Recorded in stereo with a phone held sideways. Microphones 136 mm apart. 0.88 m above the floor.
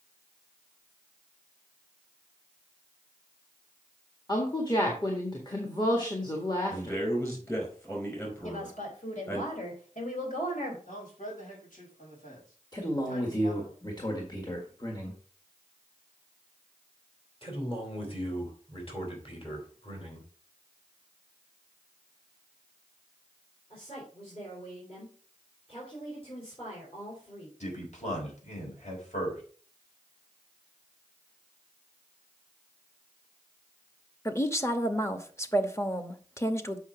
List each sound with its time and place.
4.3 s a woman speaking: 30° left (ahead or behind), 1.7 m
6.7 s a man speaking: 20° left (ahead or behind), 5.5 m
8.4 s a woman speaking: 65° left (ahead or behind), 3.5 m
10.9 s a man speaking: 80° left, 5 m
12.7 s a man speaking: 30° left (ahead or behind), 1.7 m
17.4 s a man speaking: 40° left (ahead or behind), 3.5 m
23.7 s a woman speaking: 45° left (ahead or behind), 4 m
27.6 s a man speaking: 60° left (ahead or behind), 4.5 m
34.2 s a woman speaking: 20° left (ahead or behind), 1.0 m